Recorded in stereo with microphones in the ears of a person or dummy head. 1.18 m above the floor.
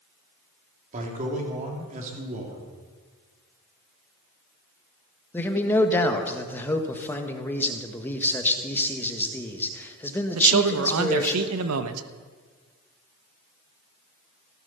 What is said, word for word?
By going on as you are. There can be no doubt that the hope of finding reason to believe such theses as these has been the, the children were on their feet in a moment.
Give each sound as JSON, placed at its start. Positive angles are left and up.
{"t": 0.9, "sound": "a man speaking", "side_deg": -40, "distance_m": 3.0}
{"t": 5.3, "sound": "a man speaking", "side_deg": 10, "distance_m": 1.5}
{"t": 10.3, "sound": "a man speaking", "side_deg": -80, "distance_m": 1.0}